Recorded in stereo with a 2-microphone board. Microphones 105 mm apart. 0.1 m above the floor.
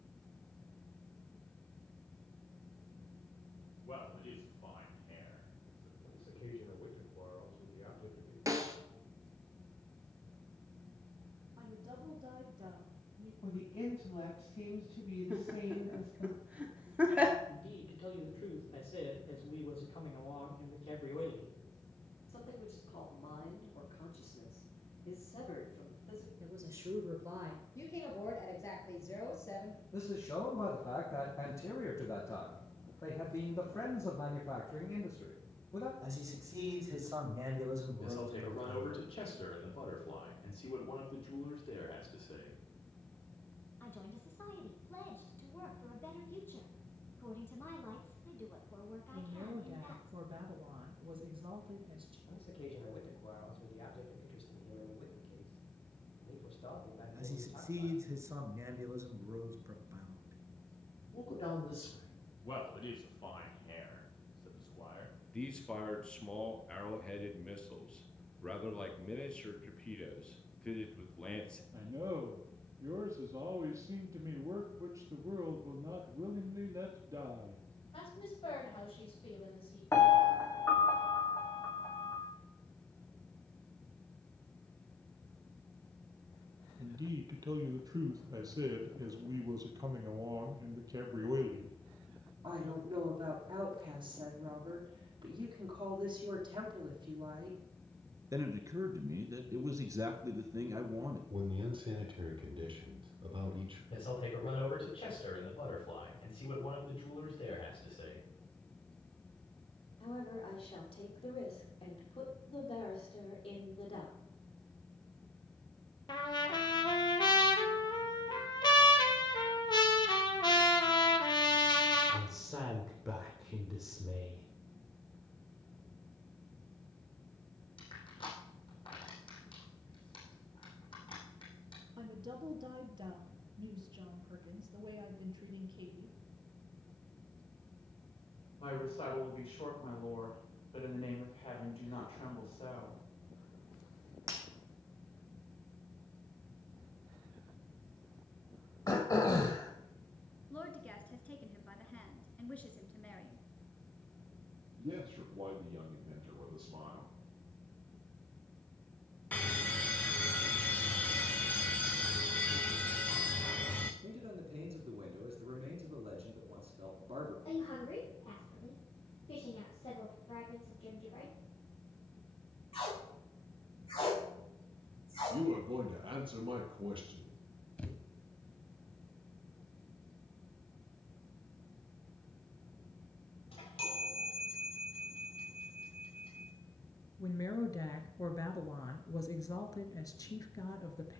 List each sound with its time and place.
3.9 s a man speaking: 70° left (ahead or behind), 5.5 m
6.0 s a man speaking: 75° left (ahead or behind), 7.5 m
8.5 s a snare drum: 35° right (ahead or behind), 1.5 m
11.6 s a woman speaking: 40° right (ahead or behind), 4 m
13.4 s a woman speaking: 80° left, 8 m
15.3 s laughter: 10° right (ahead or behind), 1.6 m
17.5 s a man speaking: 70° left (ahead or behind), 5.5 m
22.3 s a man speaking: 75° left (ahead or behind), 6.5 m
26.4 s a woman speaking: 30° right (ahead or behind), 1.8 m
27.8 s a woman speaking: 25° left (ahead or behind), 3 m
29.9 s a man speaking: 30° left (ahead or behind), 3.5 m
36.0 s a man speaking: 30° right (ahead or behind), 5 m
38.0 s a man speaking: 65° left (ahead or behind), 4.5 m
43.8 s a woman speaking: 20° left (ahead or behind), 3 m
49.1 s a woman speaking: 60° right (ahead or behind), 4 m
52.3 s a man speaking: 70° left (ahead or behind), 4 m
57.1 s a man speaking: 30° right (ahead or behind), 1.4 m
61.1 s a man speaking: 75° left (ahead or behind), 6 m
62.5 s a man speaking: 45° left (ahead or behind), 3 m
65.3 s a man speaking: 5° left (ahead or behind), 2.0 m
71.7 s a man speaking: 35° right (ahead or behind), 1.5 m
77.9 s a woman speaking: 65° left (ahead or behind), 6.5 m
79.9 s a piano: 25° left (ahead or behind), 2.5 m
86.8 s a man speaking: 40° right (ahead or behind), 2.5 m
92.4 s a woman speaking: 45° right (ahead or behind), 4.5 m
98.3 s a man speaking: 35° right (ahead or behind), 1.3 m
101.3 s a man speaking: 55° right (ahead or behind), 3 m
103.9 s a man speaking: 70° left (ahead or behind), 7.5 m
110.0 s a woman speaking: 65° left (ahead or behind), 5 m
116.1 s a trumpet: 45° left (ahead or behind), 1.3 m
122.1 s a man speaking: 5° right (ahead or behind), 4 m
127.8 s crushing: 55° left (ahead or behind), 5 m
132.0 s a woman speaking: 50° right (ahead or behind), 1.7 m
138.6 s a woman speaking: 70° left (ahead or behind), 7 m
144.3 s breaking glass: 30° right (ahead or behind), 3 m
148.9 s throat clearing: 40° left (ahead or behind), 2.5 m
150.5 s a woman speaking: 10° left (ahead or behind), 1.6 m
154.8 s a man speaking: 55° right (ahead or behind), 3 m
159.3 s a bell: 15° left (ahead or behind), 1.4 m
164.0 s a man speaking: 75° right (ahead or behind), 4 m
167.4 s a woman speaking: 75° left (ahead or behind), 4.5 m
172.7 s tape being pulled: 60° left (ahead or behind), 3.5 m
175.3 s a man speaking: 55° right (ahead or behind), 3 m
177.8 s a thud: 15° left (ahead or behind), 1.6 m
183.5 s a chime: 70° left (ahead or behind), 6.5 m
187.2 s a woman speaking: 35° left (ahead or behind), 1.4 m